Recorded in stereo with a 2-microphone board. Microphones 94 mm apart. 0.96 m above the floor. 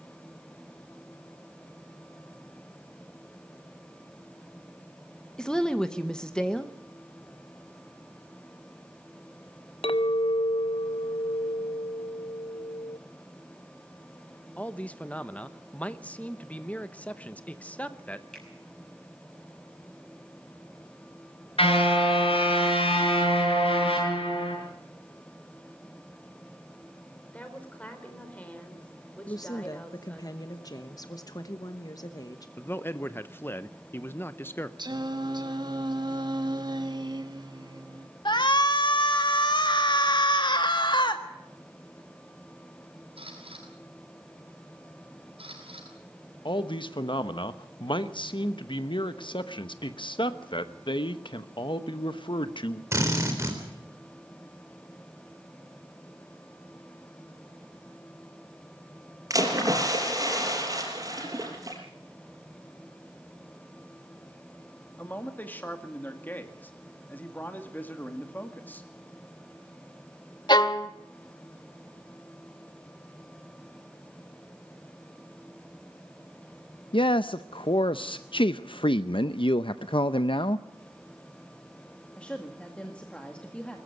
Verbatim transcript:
Is Lily with you, Missus Dale? All these phenomena might seem to be mere exceptions, except that... There was clapping of hands, which Lucinda, the companion of James, was twenty-one years of age. But though Edward had fled, he was not discouraged. All these phenomena might seem to be mere exceptions, except that they can all be referred to A moment they sharpened in their gaze as he brought his visitor into focus. Yes, of course. Chief Friedman, you'll have to call them now. I shouldn't have been surprised if you hadn't.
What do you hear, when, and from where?
5.4 s a woman speaking: 10° left (ahead or behind), 1.0 m
9.8 s a clink: 70° left (ahead or behind), 0.8 m
14.6 s a man speaking: 15° left (ahead or behind), 0.9 m
18.3 s a finger snap: 10° left (ahead or behind), 5 m
21.6 s a car horn: 80° left, 6 m
27.3 s a woman speaking: 15° left (ahead or behind), 3.5 m
29.3 s a woman speaking: 40° left (ahead or behind), 1.0 m
32.6 s a man speaking: 25° left (ahead or behind), 0.7 m
34.8 s singing: 50° right (ahead or behind), 1.1 m
38.2 s a shout: 55° left (ahead or behind), 1.7 m
43.2 s a camera shutter: 85° right, 7 m
46.5 s a man speaking: 60° left (ahead or behind), 1.1 m
52.9 s a drill: 30° right (ahead or behind), 3.5 m
59.3 s a splash: 40° right (ahead or behind), 4.5 m
65.0 s a man speaking: 20° left (ahead or behind), 2.0 m
70.5 s a violin: 50° left (ahead or behind), 0.9 m
76.9 s a man speaking: 65° left (ahead or behind), 0.5 m
82.2 s a woman speaking: 10° left (ahead or behind), 1.8 m